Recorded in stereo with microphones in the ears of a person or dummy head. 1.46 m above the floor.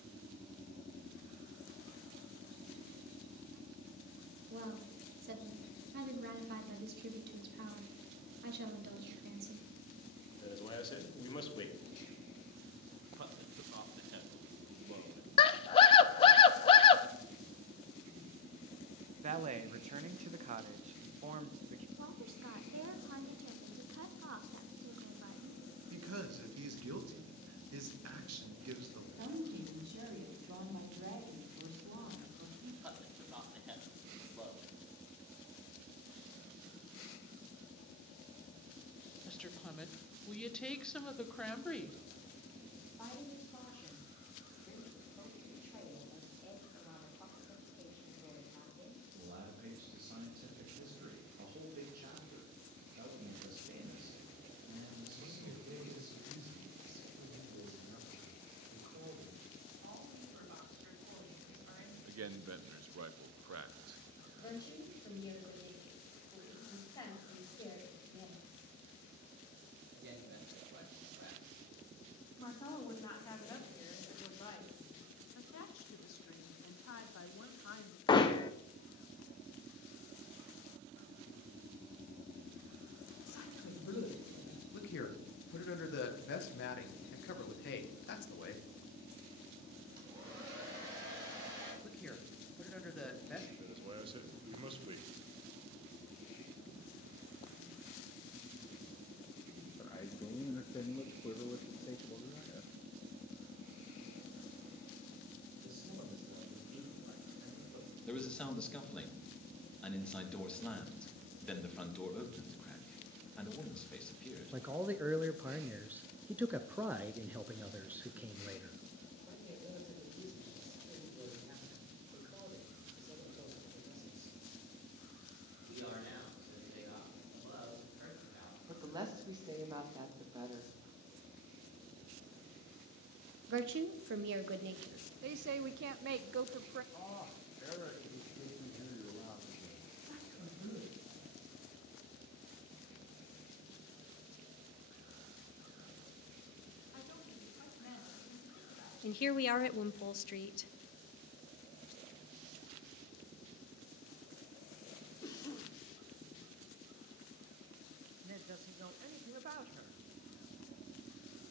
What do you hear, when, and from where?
4.5 s a woman speaking: 60° right (ahead or behind), 2.5 m
10.4 s a man speaking: 25° left (ahead or behind), 1.9 m
13.2 s a man speaking: 70° right (ahead or behind), 1.0 m
15.4 s a scream: 30° left (ahead or behind), 1.0 m
19.2 s a man speaking: 35° right (ahead or behind), 0.7 m
22.0 s a woman speaking: 65° right (ahead or behind), 1.2 m
25.9 s a man speaking: 85° right, 1.6 m
29.2 s a woman speaking: 60° right (ahead or behind), 2 m
32.8 s a man speaking: 10° right (ahead or behind), 2.5 m
39.3 s a woman speaking: 5° left (ahead or behind), 1.2 m
42.7 s a woman speaking: 5° right (ahead or behind), 3 m
49.1 s a man speaking: 55° right (ahead or behind), 2 m
55.2 s a man speaking: 65° right (ahead or behind), 4 m
59.8 s a woman speaking: 75° right (ahead or behind), 5.5 m
62.0 s a man speaking: 75° right (ahead or behind), 0.7 m
64.4 s a woman speaking: 20° left (ahead or behind), 3.5 m
69.9 s a man speaking: 70° right (ahead or behind), 3.5 m
72.4 s a woman speaking: 20° left (ahead or behind), 2 m
75.3 s a woman speaking: 75° left (ahead or behind), 1.5 m
78.1 s hammering: 25° left (ahead or behind), 0.7 m
83.3 s a woman speaking: 85° left, 2.5 m
84.7 s a man speaking: 65° left (ahead or behind), 1.3 m
90.0 s a hair dryer: 25° right (ahead or behind), 6 m
91.8 s a man speaking: 5° left (ahead or behind), 1.7 m
93.6 s a man speaking: 35° right (ahead or behind), 1.3 m
99.8 s a man speaking: 15° left (ahead or behind), 0.6 m
105.6 s a man speaking: 55° right (ahead or behind), 5.5 m
108.1 s a man speaking: 5° left (ahead or behind), 1.9 m
114.5 s a man speaking: 10° right (ahead or behind), 0.5 m
119.3 s a man speaking: 20° right (ahead or behind), 5.5 m
125.6 s a man speaking: 85° right, 3 m
128.7 s a woman speaking: 20° right (ahead or behind), 1.6 m
133.5 s a woman speaking: 60° right (ahead or behind), 0.9 m
135.2 s a woman speaking: 55° right (ahead or behind), 0.5 m
136.9 s a man speaking: 15° left (ahead or behind), 1.1 m
140.0 s a woman speaking: 45° right (ahead or behind), 6.5 m
146.9 s a woman speaking: 70° left (ahead or behind), 3.5 m
149.0 s a woman speaking: 50° left (ahead or behind), 0.6 m
155.2 s a cough: 20° left (ahead or behind), 1.3 m
158.2 s a man speaking: 40° right (ahead or behind), 0.7 m